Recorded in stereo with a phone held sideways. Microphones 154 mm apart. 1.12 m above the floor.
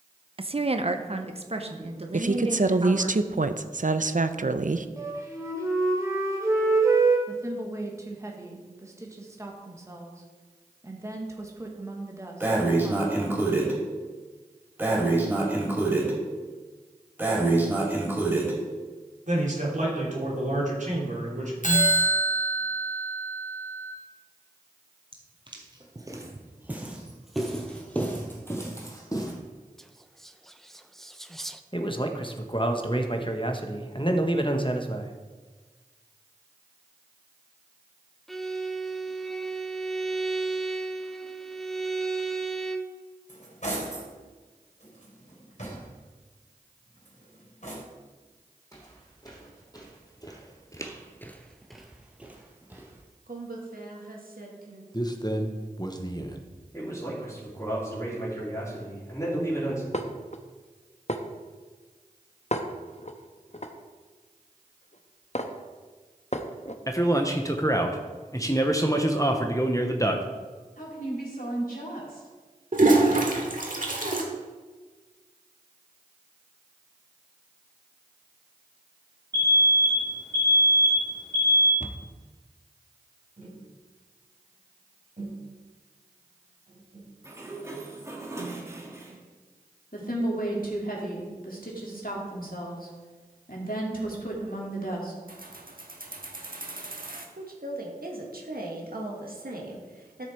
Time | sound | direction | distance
0.4 | a woman speaking | 40° right (ahead or behind) | 0.6 m
2.1 | a woman speaking | 55° right (ahead or behind) | 0.6 m
5.0 | a flute | 20° right (ahead or behind) | 1.8 m
7.3 | a woman speaking | 20° right (ahead or behind) | 1.6 m
12.4 | breathing | 10° right (ahead or behind) | 2.5 m
19.3 | a man speaking | 55° right (ahead or behind) | 3 m
21.6 | a bell | 55° left (ahead or behind) | 1.0 m
25.1 | footsteps | 40° right (ahead or behind) | 1.9 m
29.8 | whispering | centre (ahead or behind) | 0.6 m
31.7 | a man speaking | 35° left (ahead or behind) | 1.0 m
38.3 | a violin | centre (ahead or behind) | 0.6 m
43.3 | cutlery clinking | 50° left (ahead or behind) | 3 m
48.7 | footsteps | 25° left (ahead or behind) | 3.5 m
53.3 | a woman speaking | 70° right (ahead or behind) | 2 m
54.9 | a man speaking | 25° left (ahead or behind) | 1.0 m
56.7 | a man speaking | 20° left (ahead or behind) | 3 m
59.9 | dishes clattering | 45° left (ahead or behind) | 0.7 m
66.9 | a man speaking | 20° left (ahead or behind) | 0.8 m
70.8 | a woman speaking | 70° left (ahead or behind) | 4 m
72.7 | a toilet flushing | 60° right (ahead or behind) | 1.6 m
79.3 | an alarm | 25° right (ahead or behind) | 3 m
81.8 | a cupboard door | 50° left (ahead or behind) | 0.8 m
83.4 | tapping | 55° right (ahead or behind) | 5 m
87.2 | a sliding door | 20° right (ahead or behind) | 1.6 m
89.9 | a woman speaking | 70° left (ahead or behind) | 2.5 m
95.3 | keys jangling | 70° right (ahead or behind) | 1.2 m
97.4 | a woman speaking | 70° right (ahead or behind) | 1.8 m